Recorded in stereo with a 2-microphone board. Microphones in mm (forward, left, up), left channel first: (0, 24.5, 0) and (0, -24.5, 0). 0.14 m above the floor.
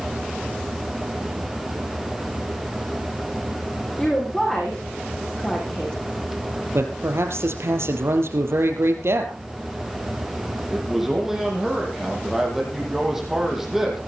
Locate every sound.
4.0 s a woman speaking: 20° left (ahead or behind), 8.5 m
6.8 s a man speaking: 60° right (ahead or behind), 3 m
10.7 s a man speaking: 10° right (ahead or behind), 6 m